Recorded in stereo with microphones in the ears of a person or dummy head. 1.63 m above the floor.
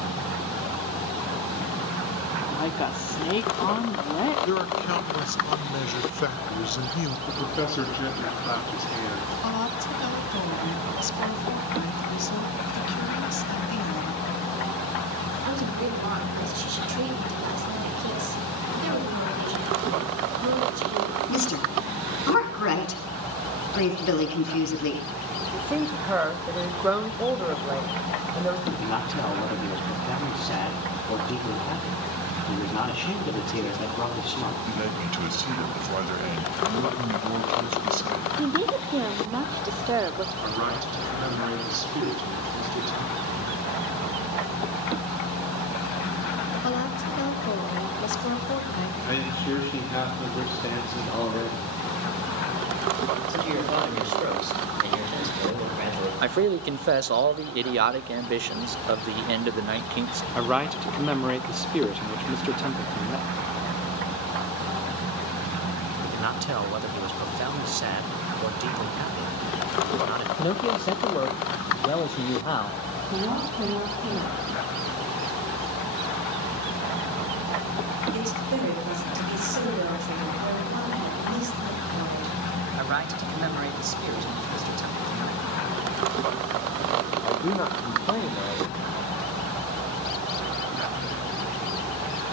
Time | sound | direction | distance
2.5 | a woman speaking | 25° left (ahead or behind) | 0.5 m
4.5 | a man speaking | 55° left (ahead or behind) | 0.5 m
7.3 | a man speaking | 20° left (ahead or behind) | 3 m
9.3 | a woman speaking | 85° left | 1.3 m
15.4 | a woman speaking | 70° right (ahead or behind) | 5 m
21.3 | a woman speaking | 65° left (ahead or behind) | 3.5 m
25.5 | a woman speaking | 10° right (ahead or behind) | 0.9 m
28.7 | a man speaking | 25° left (ahead or behind) | 3 m
34.7 | a man speaking | 45° right (ahead or behind) | 1.6 m
38.4 | a woman speaking | 20° right (ahead or behind) | 0.5 m
40.4 | a man speaking | 65° right (ahead or behind) | 3.5 m
46.5 | a woman speaking | 65° left (ahead or behind) | 1.9 m
49.0 | a man speaking | 20° left (ahead or behind) | 3.5 m
53.3 | a man speaking | 45° right (ahead or behind) | 6.5 m
56.2 | a man speaking | 55° right (ahead or behind) | 0.6 m
60.3 | a man speaking | centre (ahead or behind) | 0.5 m
66.0 | a man speaking | 70° right (ahead or behind) | 0.9 m
70.4 | a man speaking | 20° left (ahead or behind) | 0.6 m
73.1 | a woman speaking | 15° right (ahead or behind) | 4.5 m
78.1 | a woman speaking | 65° right (ahead or behind) | 7.5 m
82.8 | a man speaking | 65° right (ahead or behind) | 2.0 m
87.2 | a man speaking | 20° left (ahead or behind) | 1.2 m